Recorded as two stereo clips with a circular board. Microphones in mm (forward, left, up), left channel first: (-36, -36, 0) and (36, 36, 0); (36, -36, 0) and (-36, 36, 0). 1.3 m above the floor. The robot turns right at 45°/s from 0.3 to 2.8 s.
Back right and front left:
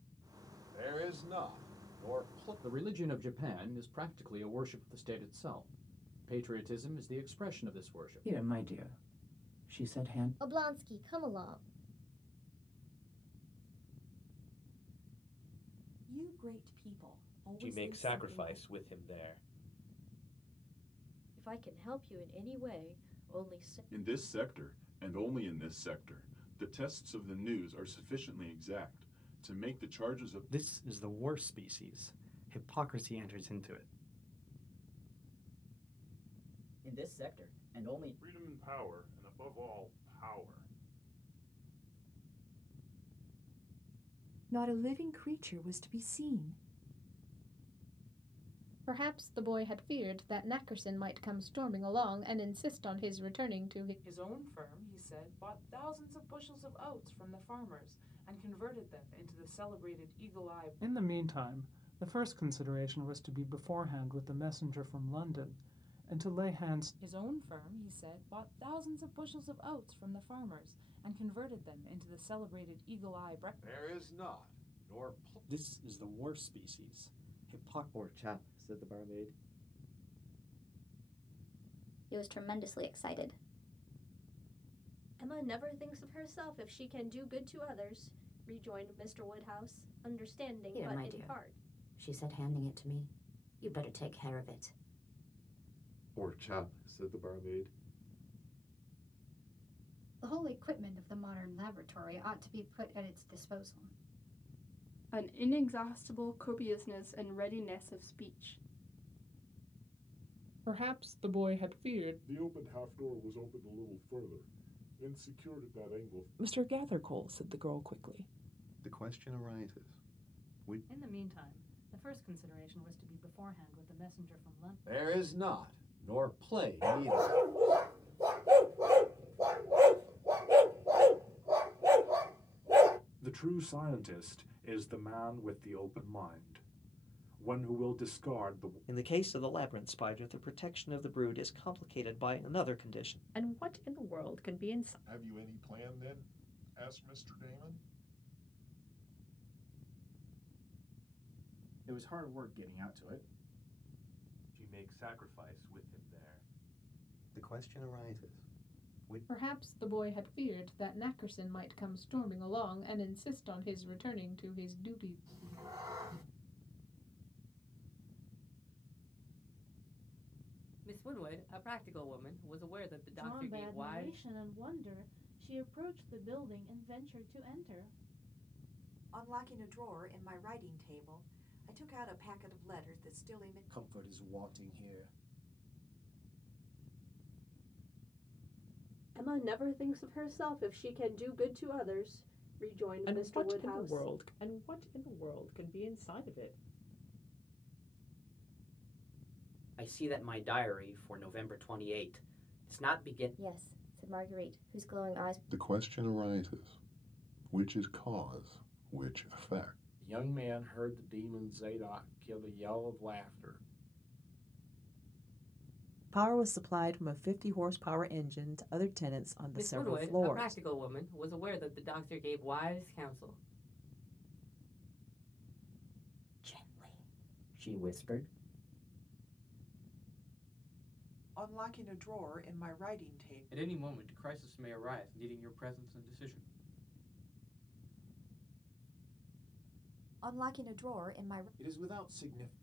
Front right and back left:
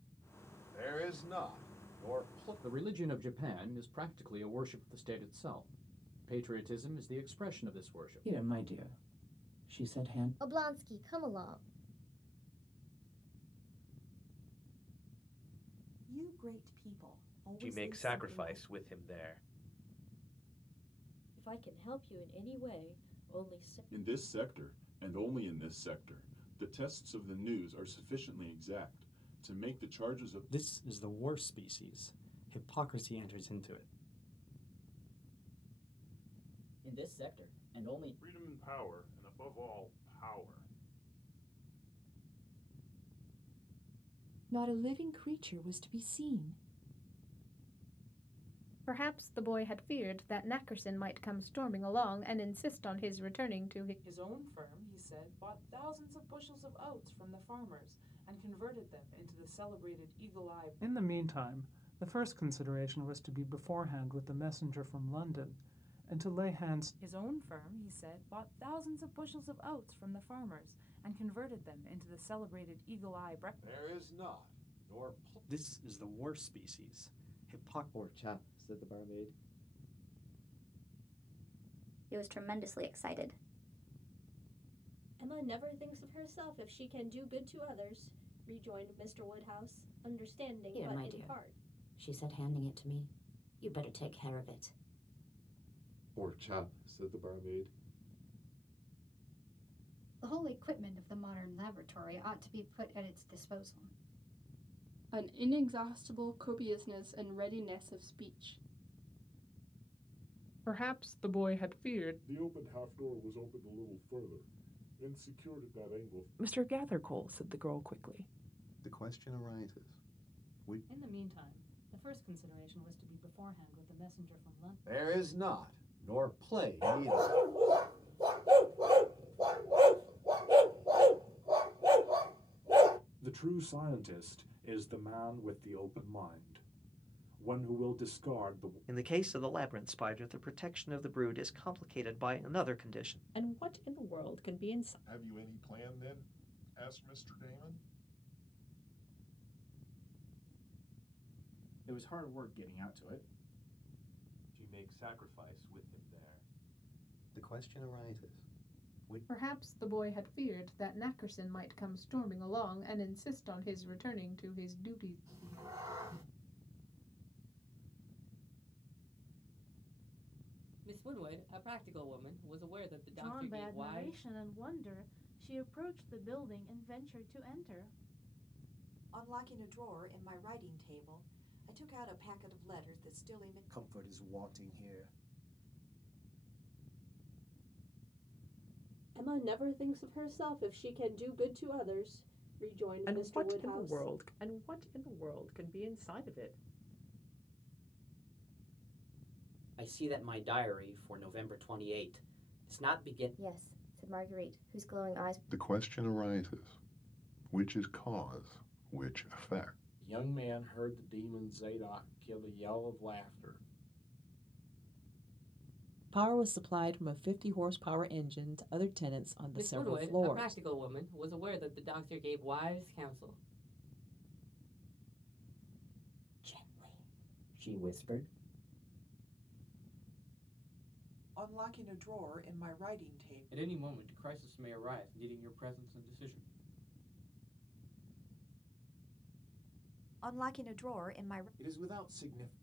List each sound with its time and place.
0.7 s a man speaking: 20° left, 2 m; by 2.5 s 100° left, 2 m
2.6 s a man speaking: 85° left, 0.6 m; by 8.3 s 90° left, 0.6 m
8.2 s a woman speaking: 115° left, 1.6 m
10.4 s a woman speaking: 85° left, 0.7 m
16.1 s a woman speaking: 80° left, 0.9 m
17.6 s a man speaking: 125° right, 0.8 m
21.4 s a woman speaking: 35° right, 0.9 m
23.9 s a man speaking: 125° left, 1.9 m
30.5 s a man speaking: 30° right, 0.6 m
36.8 s a man speaking: 105° left, 2.5 m
38.2 s a man speaking: straight ahead, 1.4 m
44.5 s a woman speaking: 110° left, 0.6 m
48.9 s a woman speaking: 25° left, 0.7 m
54.0 s a woman speaking: 145° left, 2.5 m
60.8 s a woman speaking: 85° left, 0.7 m
67.0 s a woman speaking: 70° left, 0.8 m
73.6 s a man speaking: 145° left, 1.8 m
75.5 s a man speaking: 55° left, 0.9 m
77.9 s a man speaking: 20° right, 0.5 m
82.1 s a woman speaking: 165° right, 0.8 m
85.2 s a woman speaking: 130° left, 1.3 m
90.7 s a woman speaking: 70° right, 1.1 m
96.2 s a man speaking: 155° left, 1.9 m
100.2 s a woman speaking: 95° left, 1.8 m
105.1 s a woman speaking: 160° left, 0.8 m
110.7 s a woman speaking: 35° left, 0.7 m
112.2 s a man speaking: 100° left, 1.5 m
116.4 s a woman speaking: 60° left, 0.5 m
118.8 s a man speaking: 25° right, 0.6 m
120.9 s a woman speaking: 120° left, 1.6 m
124.9 s a man speaking: 85° left, 1.5 m
126.8 s a dog barking: 100° left, 1.9 m
133.2 s a man speaking: 125° left, 2 m
138.9 s a man speaking: 145° right, 0.5 m
143.3 s a woman speaking: 60° right, 0.6 m
145.1 s a man speaking: straight ahead, 1.6 m
151.9 s a man speaking: 5° right, 1.7 m
154.6 s a man speaking: 110° left, 2.5 m
157.3 s a man speaking: 75° right, 1.4 m
159.3 s a woman speaking: 100° right, 1.1 m
165.3 s a cat meowing: 90° left, 1.8 m
170.8 s a man speaking: 150° left, 0.9 m
173.1 s a woman speaking: 40° left, 0.6 m
179.1 s a woman speaking: 110° left, 2.5 m
183.7 s a man speaking: 80° left, 0.9 m
189.2 s a woman speaking: 115° left, 2 m
193.1 s a woman speaking: 110° right, 0.7 m
194.4 s a woman speaking: 145° right, 0.7 m
199.8 s a man speaking: 150° left, 1.5 m
203.4 s a woman speaking: 85° left, 1.0 m
205.5 s a man speaking: 30° left, 0.8 m
210.0 s a man speaking: 25° right, 1.2 m
216.1 s a woman speaking: 105° left, 0.5 m
219.6 s a man speaking: 155° left, 1.1 m
226.4 s a man speaking: 140° left, 1.5 m
231.4 s a woman speaking: 150° left, 1.4 m
233.5 s a man speaking: 130° left, 2 m
240.2 s a woman speaking: 35° left, 0.6 m
241.6 s a man speaking: 90° left, 1.4 m